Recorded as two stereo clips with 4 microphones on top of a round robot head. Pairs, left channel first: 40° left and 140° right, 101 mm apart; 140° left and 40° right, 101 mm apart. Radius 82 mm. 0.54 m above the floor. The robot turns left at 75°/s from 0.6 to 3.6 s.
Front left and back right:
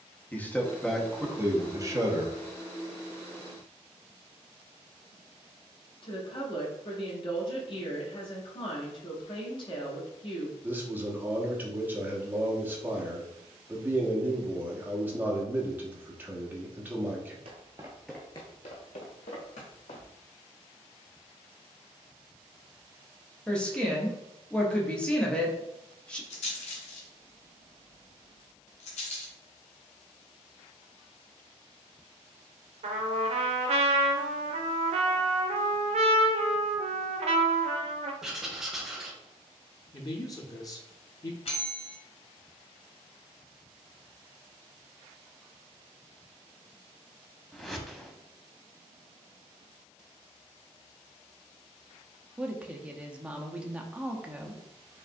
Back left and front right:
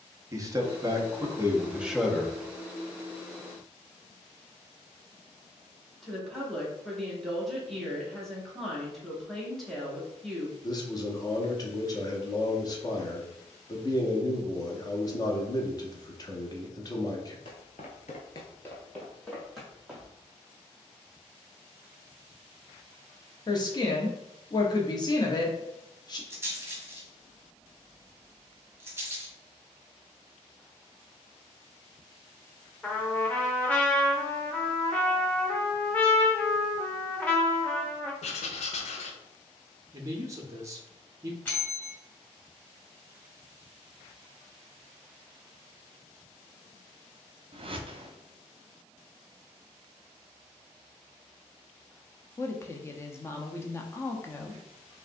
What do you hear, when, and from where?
0.3 s a man speaking: 20° right, 1.0 m; by 2.4 s 155° right, 1.0 m
6.0 s a woman speaking: 50° left, 1.5 m
10.6 s a man speaking: 160° left, 1.2 m
17.4 s footsteps: 175° right, 0.9 m; by 20.1 s 45° left, 2 m
23.5 s a woman speaking: 120° left, 1.3 m
26.3 s a rattle: 30° left, 1.2 m
32.8 s a trumpet: 140° right, 0.8 m
38.2 s writing: 135° left, 0.8 m
39.9 s a man speaking: 5° left, 0.8 m
41.5 s a bell: 65° left, 1.9 m
47.5 s a whoosh: 45° right, 0.7 m
52.4 s a woman speaking: 155° left, 0.8 m